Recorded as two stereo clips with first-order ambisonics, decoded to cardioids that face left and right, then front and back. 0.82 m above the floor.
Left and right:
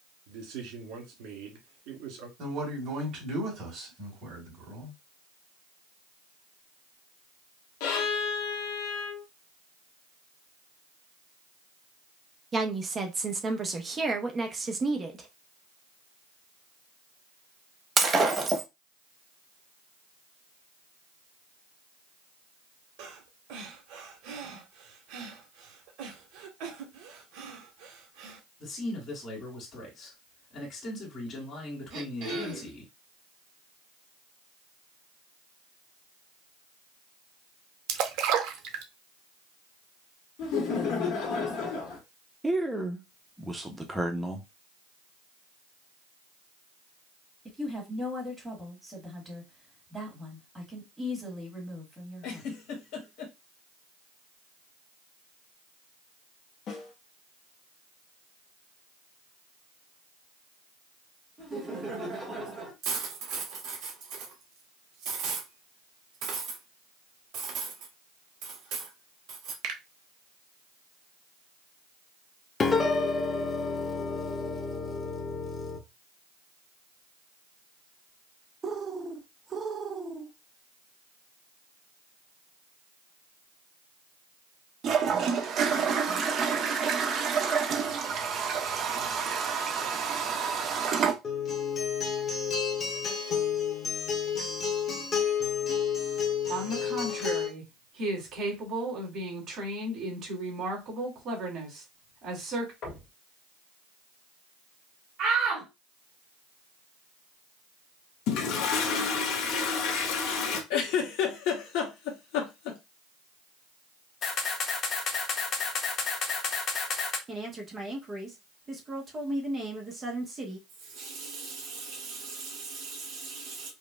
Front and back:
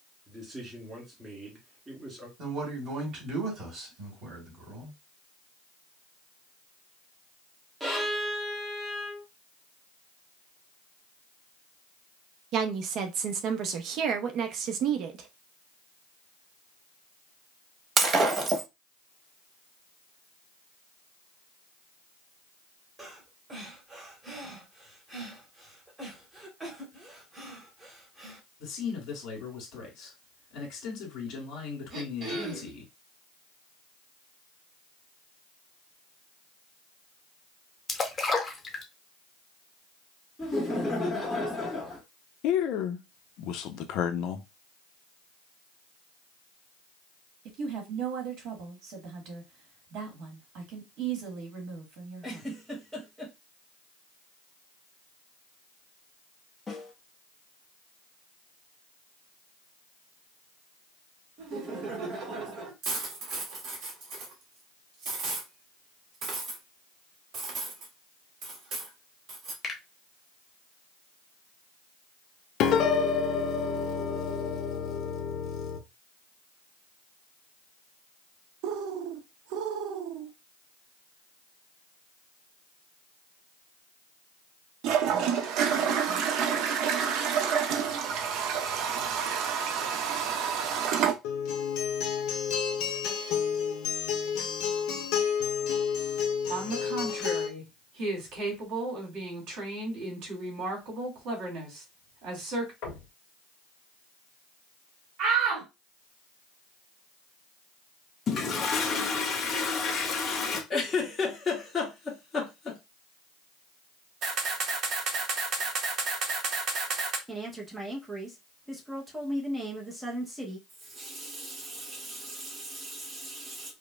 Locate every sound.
0.3 s a man speaking: 105° right, 2 m
2.4 s a man speaking: 140° right, 2.5 m
7.8 s a violin: 95° left, 0.8 m
12.5 s a woman speaking: 155° right, 0.6 m
18.0 s breaking glass: 145° right, 0.7 m
23.0 s breathing: 105° right, 1.0 m
28.6 s a man speaking: 30° left, 1.8 m
31.9 s throat clearing: 120° right, 2.5 m
37.9 s a splash: 75° right, 0.7 m
40.4 s laughter: 85° left, 1.8 m
42.4 s a man speaking: 10° right, 0.6 m
47.5 s a woman speaking: 175° right, 1.4 m
52.2 s a giggle: 95° left, 1.3 m
56.7 s a snare drum: 70° left, 1.0 m
61.4 s laughter: 175° right, 1.1 m
62.8 s cutlery clinking: 130° right, 1.3 m
69.6 s a finger snap: 75° right, 0.8 m
72.6 s a piano: 25° left, 0.5 m
78.6 s a bird: 160° right, 0.5 m
84.8 s a toilet flushing: 145° right, 0.5 m
91.2 s a guitar: 30° left, 0.9 m
96.5 s a woman speaking: 145° right, 2 m
102.8 s knocking: 35° left, 1.7 m
105.2 s a shout: 145° right, 1.5 m
108.3 s a toilet flushing: 65° left, 0.8 m
110.7 s a giggle: 65° left, 1.1 m
114.2 s a camera shutter: 140° left, 0.8 m
117.3 s a woman speaking: 120° right, 0.7 m
120.7 s a running tap: 105° right, 1.9 m